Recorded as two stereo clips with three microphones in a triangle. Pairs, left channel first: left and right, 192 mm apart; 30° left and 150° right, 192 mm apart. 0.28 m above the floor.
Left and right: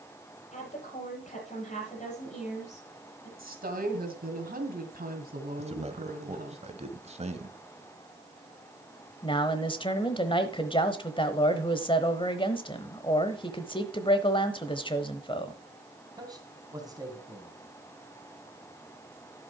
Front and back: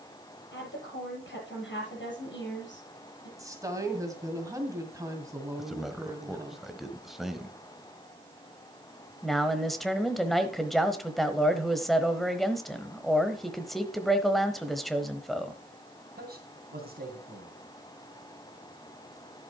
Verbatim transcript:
Add the corn cut from half a dozen ears. Stein has been a hundred times alone. As a matter of course, I did the same. Now in this tournament a knight could joust with that lord who was set over against him, or he could seek to break a lance with his chosen foe. What's the state of the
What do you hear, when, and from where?
0.5 s a woman speaking: 40° left, 8.5 m
3.4 s a woman speaking: 80° right, 2 m
5.6 s a man speaking: 60° right, 1.1 m
9.2 s a man speaking: 120° left, 1.0 m
16.2 s a man speaking: 155° right, 2.5 m